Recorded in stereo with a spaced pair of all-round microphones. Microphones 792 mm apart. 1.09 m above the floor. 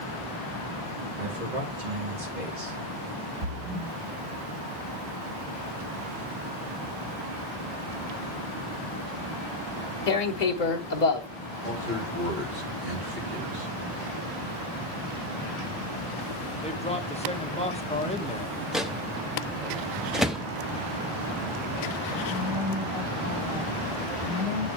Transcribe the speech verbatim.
I forgot time and space. Pairing paper above. Altered words and figures. They've dropped the second boxcar in there.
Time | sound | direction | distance
1.2 | a man speaking | 65° right (ahead or behind) | 2.5 m
3.4 | a splash | 85° right | 5 m
10.1 | tearing paper | 60° left (ahead or behind) | 1.2 m
11.6 | a man speaking | 75° right (ahead or behind) | 4 m
16.6 | a man speaking | 10° left (ahead or behind) | 1.2 m
18.7 | a microwave | centre (ahead or behind) | 0.6 m
22.2 | a woman speaking | 80° right | 7 m